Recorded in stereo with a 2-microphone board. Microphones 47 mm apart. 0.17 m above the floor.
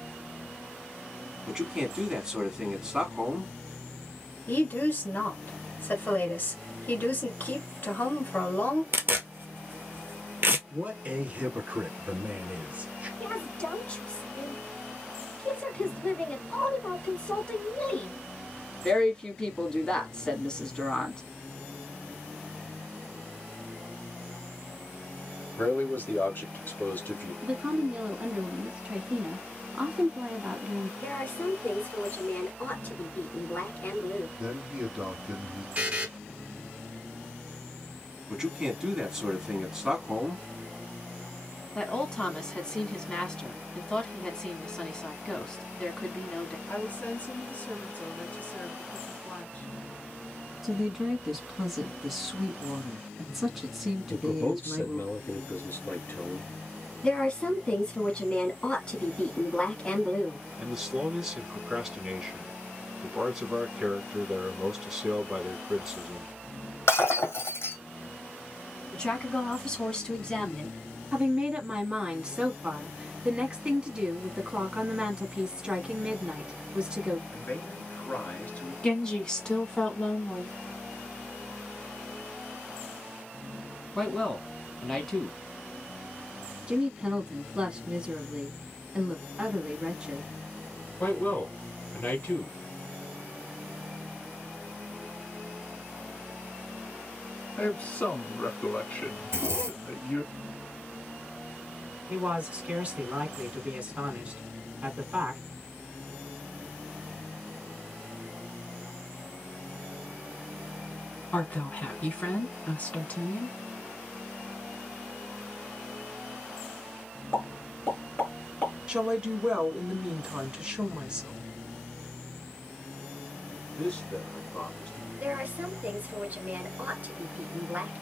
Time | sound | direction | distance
1.5 | a man speaking | 15° right (ahead or behind) | 1.5 m
4.5 | a woman speaking | 45° left (ahead or behind) | 1.7 m
8.9 | tearing paper | 55° right (ahead or behind) | 0.7 m
10.7 | a man speaking | 40° right (ahead or behind) | 1.8 m
13.2 | a woman speaking | 25° left (ahead or behind) | 1.2 m
18.8 | a woman speaking | 20° left (ahead or behind) | 1.1 m
25.6 | a man speaking | 50° left (ahead or behind) | 2 m
27.4 | a woman speaking | 25° right (ahead or behind) | 1.1 m
31.0 | a woman speaking | 45° left (ahead or behind) | 1.8 m
34.4 | a man speaking | 20° right (ahead or behind) | 1.8 m
35.8 | a buzzer | 35° right (ahead or behind) | 1.6 m
38.3 | a man speaking | 15° right (ahead or behind) | 1.3 m
41.8 | a woman speaking | 20° left (ahead or behind) | 1.0 m
46.7 | a woman speaking | 35° left (ahead or behind) | 2 m
50.6 | a woman speaking | centre (ahead or behind) | 1.5 m
54.1 | a man speaking | 50° left (ahead or behind) | 2.5 m
57.0 | a woman speaking | 25° left (ahead or behind) | 1.1 m
60.6 | a man speaking | 10° right (ahead or behind) | 1.0 m
66.9 | breaking glass | 70° left (ahead or behind) | 2 m
68.9 | a woman speaking | 20° left (ahead or behind) | 1.5 m
71.1 | a woman speaking | 20° right (ahead or behind) | 1.1 m
77.3 | a man speaking | 40° left (ahead or behind) | 2.5 m
78.8 | a woman speaking | 15° left (ahead or behind) | 1.0 m
84.0 | a man speaking | 5° left (ahead or behind) | 1.5 m
86.7 | a woman speaking | 20° right (ahead or behind) | 1.1 m
91.0 | a man speaking | 35° left (ahead or behind) | 1.6 m
97.6 | a man speaking | 35° left (ahead or behind) | 1.3 m
99.2 | a zipper | 65° right (ahead or behind) | 1.2 m
102.1 | a man speaking | 35° right (ahead or behind) | 1.6 m
111.3 | a woman speaking | 35° left (ahead or behind) | 2.0 m
117.3 | a pop | 35° left (ahead or behind) | 1.9 m
118.9 | a woman speaking | 25° right (ahead or behind) | 1.5 m
123.8 | a man speaking | 30° left (ahead or behind) | 1.8 m
125.2 | a woman speaking | 40° right (ahead or behind) | 1.6 m